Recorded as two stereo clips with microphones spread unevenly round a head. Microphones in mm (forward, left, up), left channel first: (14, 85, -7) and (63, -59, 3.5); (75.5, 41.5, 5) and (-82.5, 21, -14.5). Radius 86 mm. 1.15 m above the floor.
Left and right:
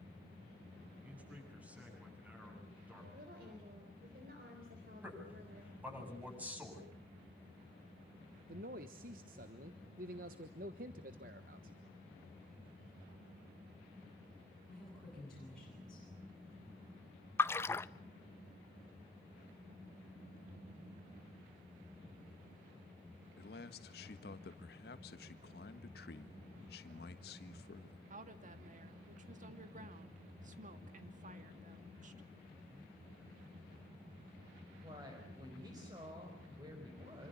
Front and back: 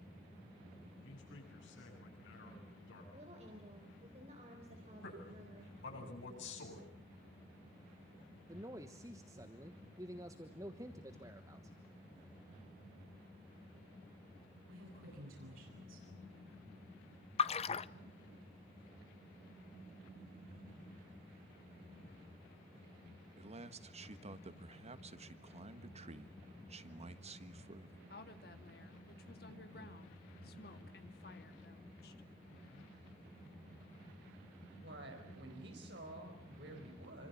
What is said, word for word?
Each figure sank like an arrow in the dark. A little angel, within the arms that held the murderer. But of what sort? The noise ceased suddenly, leaving us with no hint of its whereabouts. I have quick intuitions. At last, she thought that perhaps if she climbed a tree, she might see further. Out of that lair, which was underground, smoke and fire belched. Why, when he saw where he was,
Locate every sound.
1.0 s a man speaking: 10° left, 9 m
3.1 s a woman speaking: 115° right, 4 m
5.0 s a man speaking: 10° left, 9 m
8.5 s a man speaking: 105° right, 1.3 m
14.7 s a woman speaking: 165° right, 9.5 m
17.4 s a splash: 45° left, 0.8 m
23.4 s a man speaking: 140° left, 1.6 m
28.1 s a woman speaking: 35° right, 2.5 m
34.8 s a woman speaking: 140° right, 5 m